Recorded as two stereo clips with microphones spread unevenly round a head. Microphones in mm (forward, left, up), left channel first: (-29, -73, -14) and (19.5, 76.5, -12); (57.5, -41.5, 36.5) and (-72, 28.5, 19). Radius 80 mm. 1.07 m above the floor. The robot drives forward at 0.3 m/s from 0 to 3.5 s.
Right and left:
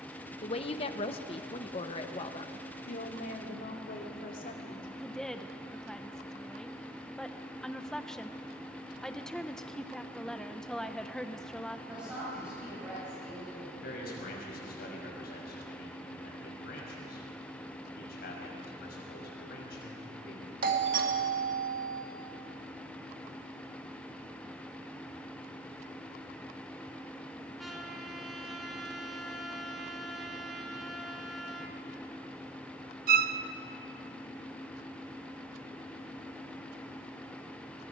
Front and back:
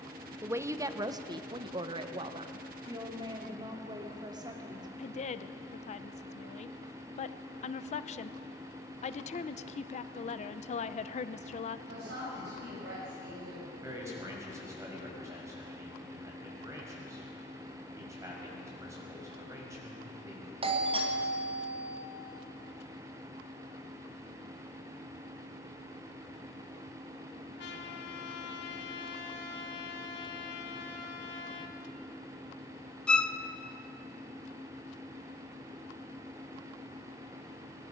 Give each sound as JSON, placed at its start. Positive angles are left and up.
{"t": 0.4, "sound": "a woman speaking", "azimuth_deg": -145, "distance_m": 0.8}
{"t": 2.8, "sound": "a woman speaking", "azimuth_deg": -145, "distance_m": 2.5}
{"t": 5.0, "sound": "a woman speaking", "azimuth_deg": -25, "distance_m": 0.8}
{"t": 11.9, "sound": "a woman speaking", "azimuth_deg": 155, "distance_m": 7.0}
{"t": 13.8, "sound": "a man speaking", "azimuth_deg": -135, "distance_m": 6.0}
{"t": 20.6, "sound": "a doorbell", "azimuth_deg": 105, "distance_m": 2.0}
{"t": 27.6, "sound": "a trumpet", "azimuth_deg": -15, "distance_m": 1.7}
{"t": 33.1, "sound": "a violin", "azimuth_deg": 60, "distance_m": 0.7}